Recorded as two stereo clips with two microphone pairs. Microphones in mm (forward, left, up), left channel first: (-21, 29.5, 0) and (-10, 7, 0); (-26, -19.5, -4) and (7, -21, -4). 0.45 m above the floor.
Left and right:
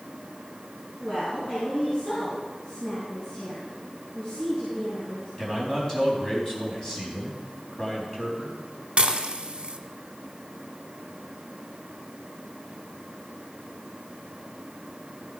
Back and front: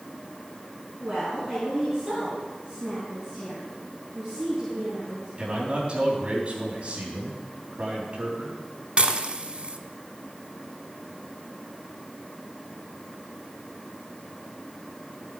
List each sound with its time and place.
1.0 s a woman speaking: 70° left, 4.5 m
5.4 s a man speaking: 50° left, 3.5 m
9.0 s dishes clattering: 40° right, 1.0 m